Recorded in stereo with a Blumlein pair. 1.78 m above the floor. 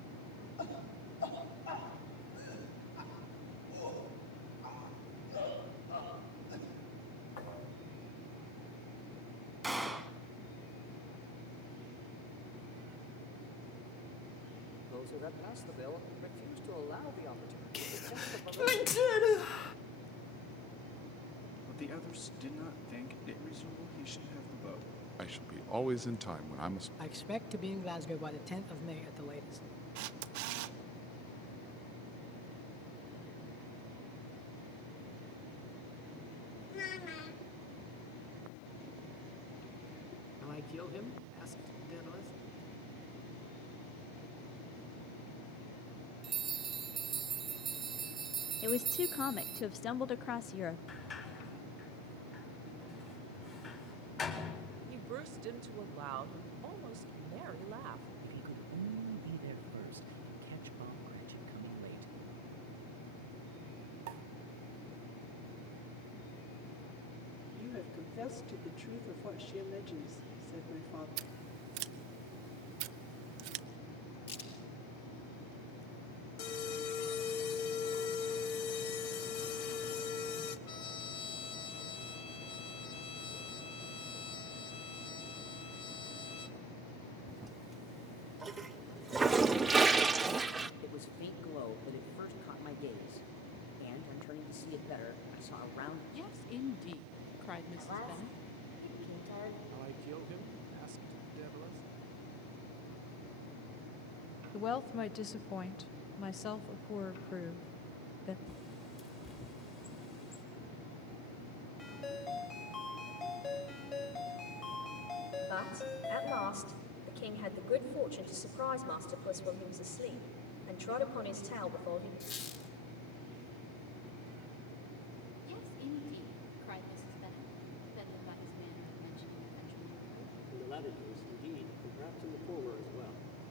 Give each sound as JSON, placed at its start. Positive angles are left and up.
{"t": 0.6, "sound": "a shout", "azimuth_deg": 70, "distance_m": 8.0}
{"t": 7.4, "sound": "a thud", "azimuth_deg": 60, "distance_m": 5.5}
{"t": 9.6, "sound": "a gunshot", "azimuth_deg": -5, "distance_m": 2.5}
{"t": 14.9, "sound": "a man speaking", "azimuth_deg": 50, "distance_m": 6.5}
{"t": 17.7, "sound": "a sneeze", "azimuth_deg": 25, "distance_m": 0.6}
{"t": 21.7, "sound": "a man speaking", "azimuth_deg": 25, "distance_m": 3.0}
{"t": 25.2, "sound": "a man speaking", "azimuth_deg": -5, "distance_m": 0.8}
{"t": 27.0, "sound": "a man speaking", "azimuth_deg": 5, "distance_m": 1.4}
{"t": 29.9, "sound": "a camera shutter", "azimuth_deg": -45, "distance_m": 0.8}
{"t": 36.7, "sound": "a child speaking", "azimuth_deg": 40, "distance_m": 2.0}
{"t": 40.4, "sound": "a man speaking", "azimuth_deg": 20, "distance_m": 5.5}
{"t": 46.2, "sound": "a bell", "azimuth_deg": -25, "distance_m": 0.9}
{"t": 48.6, "sound": "a woman speaking", "azimuth_deg": 30, "distance_m": 0.6}
{"t": 50.9, "sound": "a sliding door", "azimuth_deg": 25, "distance_m": 4.5}
{"t": 54.9, "sound": "a woman speaking", "azimuth_deg": -40, "distance_m": 1.3}
{"t": 58.2, "sound": "a man speaking", "azimuth_deg": -65, "distance_m": 0.7}
{"t": 64.1, "sound": "a pop", "azimuth_deg": -50, "distance_m": 0.7}
{"t": 67.6, "sound": "a woman speaking", "azimuth_deg": 30, "distance_m": 4.5}
{"t": 71.2, "sound": "scissors", "azimuth_deg": -40, "distance_m": 0.7}
{"t": 74.3, "sound": "a crack", "azimuth_deg": 60, "distance_m": 7.0}
{"t": 76.4, "sound": "an alarm", "azimuth_deg": 45, "distance_m": 1.5}
{"t": 80.7, "sound": "a trumpet", "azimuth_deg": 45, "distance_m": 1.8}
{"t": 87.3, "sound": "a toilet flushing", "azimuth_deg": -15, "distance_m": 1.0}
{"t": 90.8, "sound": "a man speaking", "azimuth_deg": 55, "distance_m": 2.0}
{"t": 96.1, "sound": "a woman speaking", "azimuth_deg": 25, "distance_m": 1.1}
{"t": 97.8, "sound": "a woman speaking", "azimuth_deg": 70, "distance_m": 7.0}
{"t": 99.7, "sound": "a man speaking", "azimuth_deg": -50, "distance_m": 1.2}
{"t": 104.5, "sound": "a woman speaking", "azimuth_deg": 30, "distance_m": 1.6}
{"t": 108.5, "sound": "a bird", "azimuth_deg": 20, "distance_m": 4.0}
{"t": 111.8, "sound": "a ringtone", "azimuth_deg": 20, "distance_m": 4.5}
{"t": 115.5, "sound": "a man speaking", "azimuth_deg": 60, "distance_m": 7.0}
{"t": 122.2, "sound": "a squeak", "azimuth_deg": 35, "distance_m": 3.5}
{"t": 125.5, "sound": "a woman speaking", "azimuth_deg": 65, "distance_m": 5.0}
{"t": 130.5, "sound": "a man speaking", "azimuth_deg": 35, "distance_m": 6.0}